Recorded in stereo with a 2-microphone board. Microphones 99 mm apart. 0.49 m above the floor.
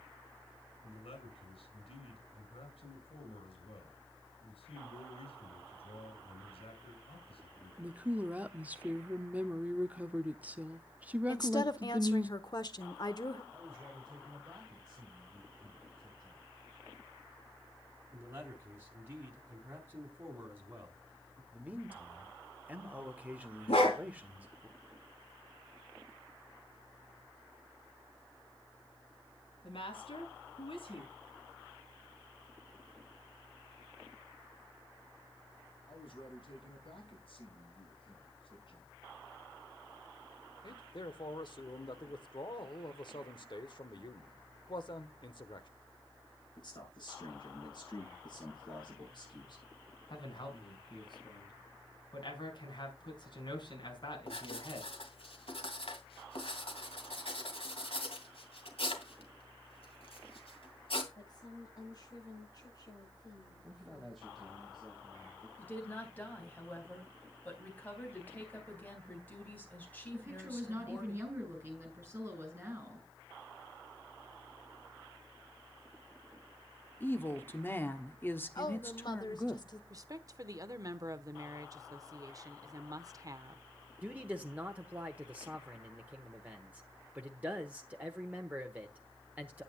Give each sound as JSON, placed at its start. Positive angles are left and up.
{"t": 0.8, "sound": "a man speaking", "side_deg": 80, "distance_m": 6.5}
{"t": 7.8, "sound": "a woman speaking", "side_deg": -15, "distance_m": 0.6}
{"t": 11.3, "sound": "a woman speaking", "side_deg": 45, "distance_m": 1.1}
{"t": 13.5, "sound": "a man speaking", "side_deg": -35, "distance_m": 2.5}
{"t": 18.1, "sound": "a man speaking", "side_deg": -20, "distance_m": 3.0}
{"t": 21.5, "sound": "a man speaking", "side_deg": -15, "distance_m": 1.7}
{"t": 23.7, "sound": "a dog barking", "side_deg": 85, "distance_m": 3.0}
{"t": 29.6, "sound": "a woman speaking", "side_deg": 65, "distance_m": 6.0}
{"t": 35.9, "sound": "a man speaking", "side_deg": 65, "distance_m": 5.5}
{"t": 40.6, "sound": "a man speaking", "side_deg": 55, "distance_m": 1.2}
{"t": 46.6, "sound": "a man speaking", "side_deg": 50, "distance_m": 8.5}
{"t": 50.1, "sound": "a man speaking", "side_deg": 55, "distance_m": 5.0}
{"t": 54.3, "sound": "writing", "side_deg": 75, "distance_m": 2.5}
{"t": 61.1, "sound": "a woman speaking", "side_deg": 40, "distance_m": 9.5}
{"t": 63.6, "sound": "a man speaking", "side_deg": 0, "distance_m": 3.5}
{"t": 65.6, "sound": "a woman speaking", "side_deg": 20, "distance_m": 4.0}
{"t": 70.1, "sound": "a woman speaking", "side_deg": -25, "distance_m": 5.5}
{"t": 77.0, "sound": "a woman speaking", "side_deg": 20, "distance_m": 1.2}
{"t": 78.5, "sound": "a woman speaking", "side_deg": 45, "distance_m": 1.2}
{"t": 79.9, "sound": "a woman speaking", "side_deg": -35, "distance_m": 1.0}
{"t": 84.0, "sound": "a man speaking", "side_deg": -15, "distance_m": 1.0}